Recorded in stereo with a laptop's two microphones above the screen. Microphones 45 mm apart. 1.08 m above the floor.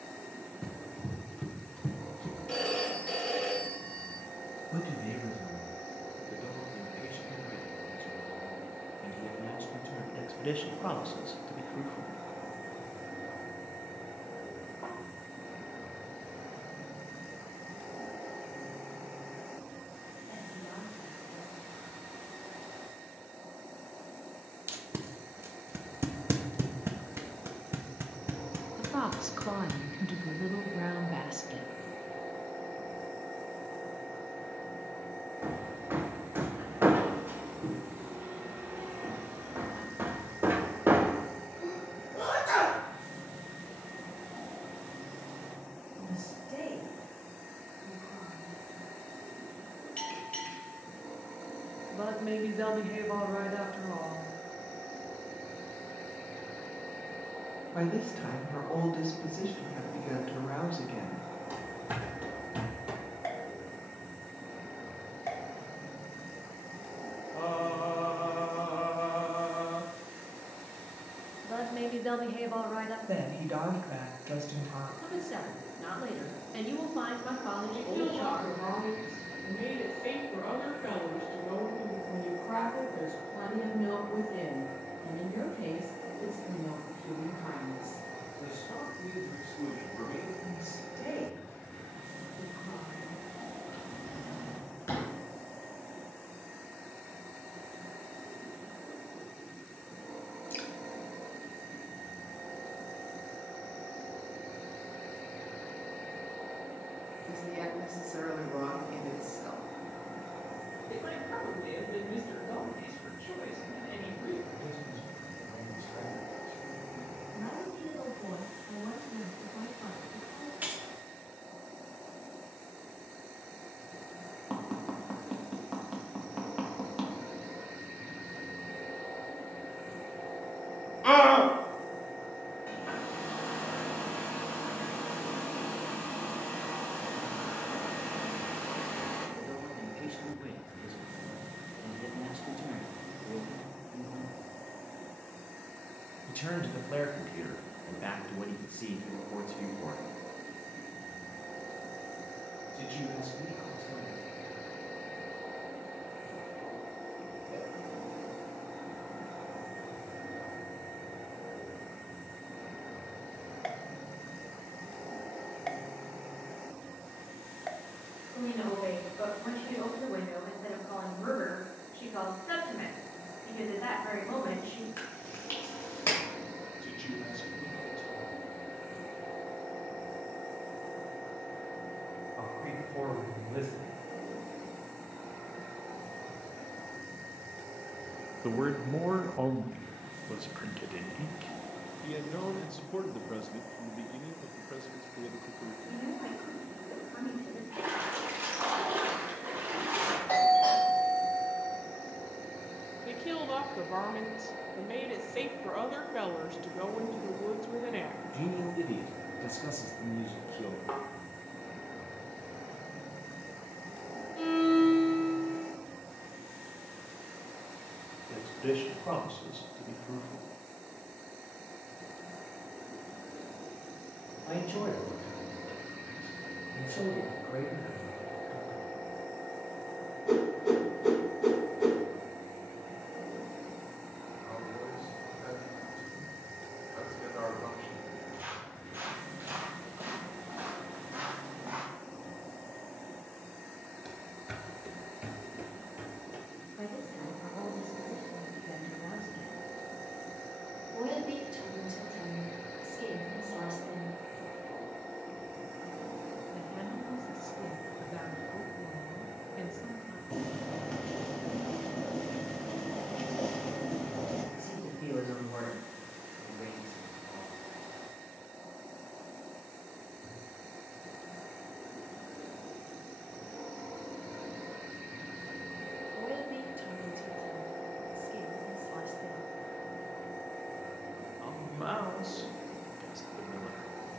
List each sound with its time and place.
0.6 s running footsteps: 15° left (ahead or behind), 1.1 m; by 2.4 s 25° left (ahead or behind), 2.5 m
2.5 s a phone ringing: 20° left (ahead or behind), 2 m
4.7 s a man speaking: 80° left, 2.5 m
6.3 s a man speaking: 40° left (ahead or behind), 0.9 m
10.1 s a man speaking: 25° left (ahead or behind), 0.7 m
14.8 s a thud: 75° left (ahead or behind), 3.5 m
20.3 s a woman speaking: 80° left, 3 m
24.7 s tape being pulled: 60° right (ahead or behind), 0.5 m
28.8 s a woman speaking: 20° right (ahead or behind), 0.6 m
35.4 s hammering: 50° right (ahead or behind), 0.6 m
41.6 s a sneeze: 60° left (ahead or behind), 1.4 m
46.0 s a woman speaking: 25° left (ahead or behind), 3 m
50.0 s a bell: 30° left (ahead or behind), 2.5 m
51.9 s a woman speaking: 20° right (ahead or behind), 0.8 m
57.7 s a woman speaking: 35° left (ahead or behind), 1.6 m
61.5 s running footsteps: 45° right (ahead or behind), 2.5 m; by 63.0 s 20° right (ahead or behind), 2 m
63.2 s a pop: 75° left (ahead or behind), 1.1 m
67.3 s singing: 85° left, 1.1 m
71.4 s a woman speaking: 10° left (ahead or behind), 0.8 m
73.1 s a woman speaking: 80° right, 1.3 m
75.0 s a woman speaking: 10° left (ahead or behind), 1.9 m
77.7 s a woman speaking: 50° left (ahead or behind), 3 m
82.1 s a woman speaking: 70° left (ahead or behind), 1.8 m
88.4 s a man speaking: 80° left, 2.0 m
90.4 s a woman speaking: 80° left, 3.5 m
93.7 s a drawer: 70° left (ahead or behind), 3 m
100.5 s dripping: 45° left (ahead or behind), 0.6 m
107.3 s a man speaking: 20° right (ahead or behind), 1.1 m
110.9 s a woman speaking: 75° left (ahead or behind), 3.5 m
114.5 s a man speaking: 85° left, 3.5 m
117.3 s a woman speaking: 80° left, 3 m
120.6 s keys jangling: 35° right (ahead or behind), 1.4 m
124.5 s tapping: 5° right (ahead or behind), 1.5 m
131.0 s a scream: 20° left (ahead or behind), 1.4 m
132.7 s a hair dryer: 50° left (ahead or behind), 1.6 m
139.4 s a man speaking: 30° right (ahead or behind), 0.8 m
146.3 s a man speaking: 35° left (ahead or behind), 0.8 m
152.7 s a man speaking: 40° left (ahead or behind), 3 m
157.5 s a cowbell: 55° right (ahead or behind), 2 m
163.6 s a pop: 15° left (ahead or behind), 0.7 m
168.3 s a woman speaking: 75° left (ahead or behind), 3.5 m
175.0 s chewing: 70° left (ahead or behind), 1.8 m
176.8 s a man speaking: 20° left (ahead or behind), 2.5 m
182.4 s a man speaking: 80° right, 2.0 m
188.4 s a man speaking: 20° right (ahead or behind), 0.5 m
192.0 s a man speaking: 20° left (ahead or behind), 0.6 m
195.8 s a woman speaking: 65° left (ahead or behind), 3.5 m
197.7 s a splash: 60° right (ahead or behind), 2.5 m
200.3 s a doorbell: 50° left (ahead or behind), 4 m
203.1 s a woman speaking: 5° left (ahead or behind), 0.7 m
208.3 s a man speaking: 50° left (ahead or behind), 0.7 m
210.9 s a thud: 60° left (ahead or behind), 1.6 m
214.4 s a violin: 25° left (ahead or behind), 1.6 m
218.3 s a man speaking: 25° left (ahead or behind), 1.8 m
224.4 s a man speaking: 45° left (ahead or behind), 2.0 m
230.3 s a whoosh: 5° left (ahead or behind), 2.0 m
234.3 s a man speaking: 20° right (ahead or behind), 2.5 m
238.3 s footsteps: 40° right (ahead or behind), 1.5 m; by 241.9 s 35° right (ahead or behind), 3 m
244.1 s running footsteps: 5° left (ahead or behind), 1.2 m; by 246.5 s 45° right (ahead or behind), 1.8 m
246.8 s a woman speaking: 45° left (ahead or behind), 1.4 m
250.9 s a woman speaking: 25° right (ahead or behind), 2.5 m
256.5 s a woman speaking: 15° left (ahead or behind), 0.5 m
260.3 s boiling: 20° left (ahead or behind), 1.6 m
264.5 s a man speaking: 60° left (ahead or behind), 3.5 m
270.2 s a cupboard door: 10° left (ahead or behind), 2 m
276.2 s a woman speaking: 40° right (ahead or behind), 1.0 m
281.4 s a man speaking: centre (ahead or behind), 0.8 m